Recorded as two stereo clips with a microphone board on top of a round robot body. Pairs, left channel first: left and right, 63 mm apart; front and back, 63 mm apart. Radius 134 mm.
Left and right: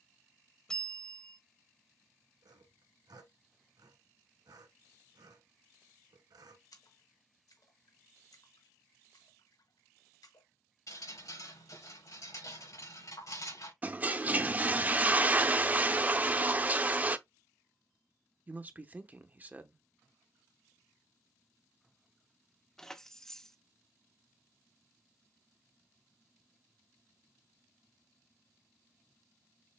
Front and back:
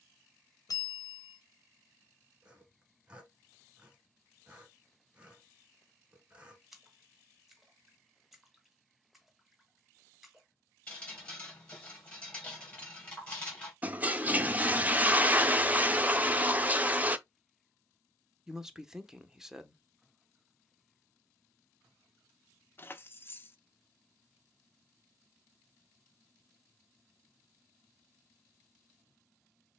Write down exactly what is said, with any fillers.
You must be thinking, he said.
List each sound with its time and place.
0.7 s a bell: 10° left, 1.2 m
2.4 s sawing: 105° right, 0.9 m
6.7 s a splash: 95° left, 1.2 m
10.9 s dripping: 75° left, 3 m
13.8 s a toilet flushing: 130° right, 0.7 m
18.5 s a man speaking: 105° right, 0.9 m
22.8 s keys jangling: 15° left, 0.7 m